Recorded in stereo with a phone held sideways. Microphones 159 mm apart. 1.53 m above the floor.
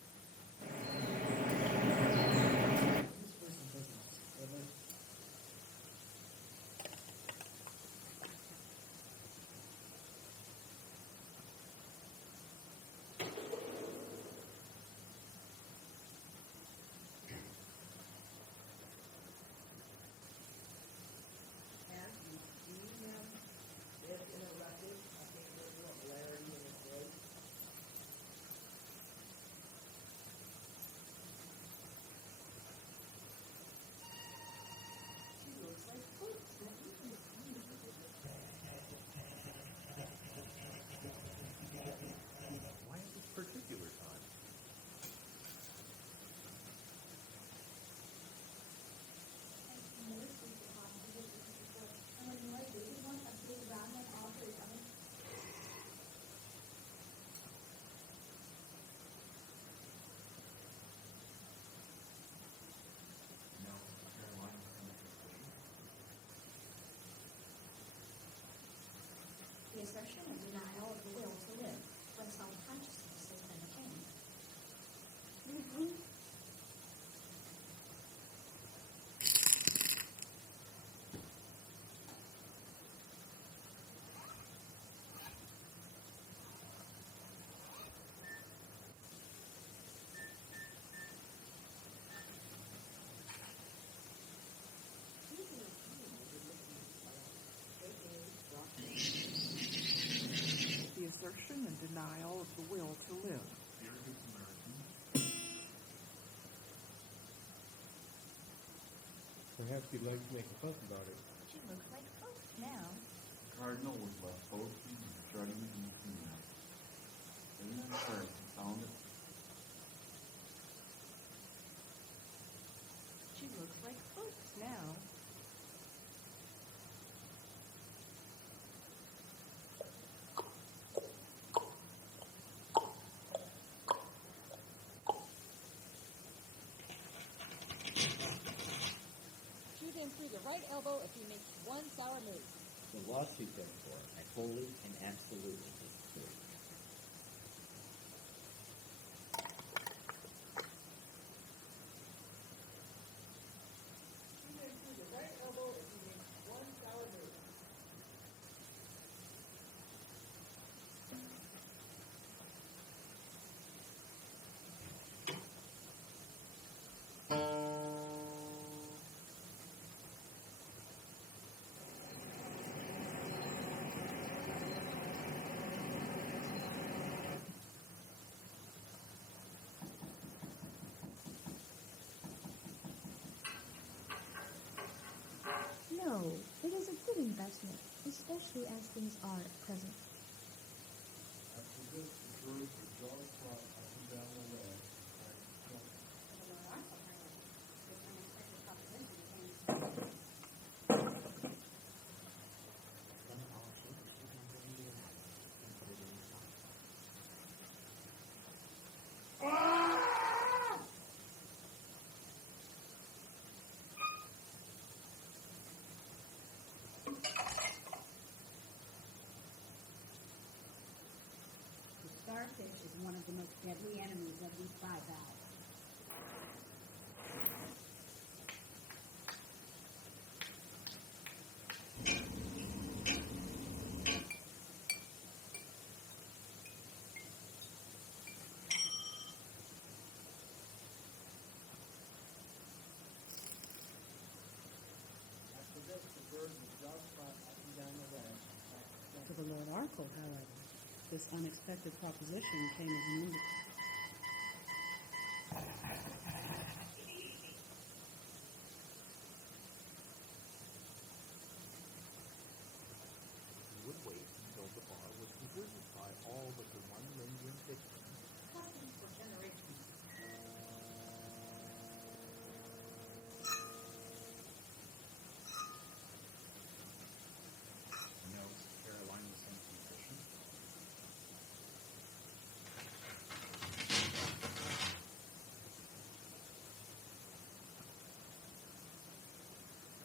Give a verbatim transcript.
Particular time. The assertion and denial of the will to live when self-consciousness has been attained. Mm-hmm. The assertion and denial of the will to live. Perhaps you'd like to make a fuss about it. She looks like a post now. Cardinal was left posting and strutting in the female. Then in first he found it. She looks like a post now. Through the right elbow if he makes one sour move. The lawsuit, therefore, I wholly and absolutely disagree. Shoot him through the right elbow if he makes one sour move. No, it is a good investment, especially as things are at present. After this, the birds would draw across up and down the ledge and try to jump. Starfish is one of the most deadly enemies of these bivalves. After this, the bird was just up and down the ledge. To the Lord Arkell, however, this unexpected proposition came as an indication. He would wait until the bar was completed by all but the one lingering victim. Customs for generations. Notes Carolina Saint Position.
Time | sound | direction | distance
0.6 | dripping | 55° right (ahead or behind) | 1.3 m
3.1 | a man speaking | 30° right (ahead or behind) | 2.5 m
4.9 | cutlery clinking | 35° right (ahead or behind) | 1.5 m
6.8 | crushing | 50° left (ahead or behind) | 0.7 m
13.2 | a gunshot | 40° right (ahead or behind) | 4.5 m
17.3 | a gunshot | 65° left (ahead or behind) | 3.5 m
21.9 | a woman speaking | 65° left (ahead or behind) | 2 m
27.5 | a rattle | 30° left (ahead or behind) | 7 m
34.0 | a violin | 15° left (ahead or behind) | 7 m
35.4 | a woman speaking | 25° left (ahead or behind) | 4 m
36.8 | a woman speaking | 20° left (ahead or behind) | 8 m
38.2 | writing | 50° right (ahead or behind) | 4 m
42.8 | a man speaking | 20° right (ahead or behind) | 1.5 m
45.0 | a dropped coin | 5° right (ahead or behind) | 5 m
49.7 | a woman speaking | 20° left (ahead or behind) | 5 m
55.1 | breathing | 45° left (ahead or behind) | 6 m
57.3 | cutlery clinking | 40° right (ahead or behind) | 4.5 m
63.5 | a man speaking | 25° left (ahead or behind) | 8.5 m
69.7 | a woman speaking | centre (ahead or behind) | 5.5 m
75.5 | a child speaking | 10° left (ahead or behind) | 0.7 m
79.2 | a crack | 55° right (ahead or behind) | 0.7 m
81.1 | an explosion | 25° left (ahead or behind) | 6 m
84.0 | a zipper | 25° left (ahead or behind) | 8.5 m
88.1 | a microwave | 30° right (ahead or behind) | 5.5 m
93.3 | a camera shutter | 25° left (ahead or behind) | 7 m
95.3 | a woman speaking | 15° right (ahead or behind) | 3 m
98.8 | a bird | 5° right (ahead or behind) | 5.5 m
101.0 | a woman speaking | 15° left (ahead or behind) | 0.8 m
103.8 | a man speaking | 10° left (ahead or behind) | 8 m
105.1 | a guitar | 55° left (ahead or behind) | 2.0 m
109.6 | a man speaking | 55° left (ahead or behind) | 0.7 m
111.5 | a woman speaking | 5° right (ahead or behind) | 1.3 m
113.4 | a man speaking | 10° left (ahead or behind) | 2.5 m
117.9 | breathing | 20° right (ahead or behind) | 4 m
123.3 | a woman speaking | 5° right (ahead or behind) | 1.0 m
129.8 | ticking | 35° right (ahead or behind) | 0.9 m
136.8 | tearing paper | 45° left (ahead or behind) | 1.8 m
139.8 | a woman speaking | 35° right (ahead or behind) | 0.6 m
142.9 | a man speaking | 45° left (ahead or behind) | 0.9 m
149.3 | crushing | 20° left (ahead or behind) | 0.9 m
154.4 | a woman speaking | 55° left (ahead or behind) | 4.5 m
161.1 | a snare drum | 70° right (ahead or behind) | 1.3 m
164.8 | a door slam | 65° right (ahead or behind) | 3 m
167.3 | a guitar | 55° right (ahead or behind) | 1.7 m
171.8 | dripping | 55° left (ahead or behind) | 1.8 m
177.5 | a snare drum | 65° left (ahead or behind) | 7.5 m
179.8 | knocking | 5° left (ahead or behind) | 7.5 m
183.4 | scissors | 10° right (ahead or behind) | 3 m
185.9 | a woman speaking | 20° left (ahead or behind) | 0.5 m
191.5 | a man speaking | 15° left (ahead or behind) | 8 m
196.3 | a woman speaking | 15° left (ahead or behind) | 8.5 m
199.7 | a thud | 15° right (ahead or behind) | 1.0 m
203.2 | a man speaking | 15° right (ahead or behind) | 1.9 m
209.4 | a scream | 20° left (ahead or behind) | 6.5 m
214.0 | a violin | 10° right (ahead or behind) | 0.5 m
217.1 | crumpling | 60° right (ahead or behind) | 2 m
222.0 | a woman speaking | 80° right | 1.1 m
226.1 | a sliding door | 10° left (ahead or behind) | 0.6 m
228.5 | a clap | 10° right (ahead or behind) | 3 m
232.0 | ticking | 55° left (ahead or behind) | 3 m
234.3 | a clink | 70° left (ahead or behind) | 1.0 m
238.7 | a bell | 45° left (ahead or behind) | 1.0 m
243.2 | a crack | 55° right (ahead or behind) | 1.2 m
245.5 | a man speaking | centre (ahead or behind) | 3 m
249.3 | a woman speaking | 55° left (ahead or behind) | 0.6 m
252.4 | an alarm clock | 50° left (ahead or behind) | 6.5 m
255.5 | writing | 10° left (ahead or behind) | 4 m
256.9 | a giggle | 60° left (ahead or behind) | 5 m
263.7 | a man speaking | 15° left (ahead or behind) | 0.9 m
268.4 | a woman speaking | 45° left (ahead or behind) | 5.5 m
270.1 | a microwave | 10° right (ahead or behind) | 3.5 m
273.4 | a clink | 20° left (ahead or behind) | 0.9 m
278.2 | a man speaking | 60° right (ahead or behind) | 1.1 m
282.7 | tearing paper | centre (ahead or behind) | 3.5 m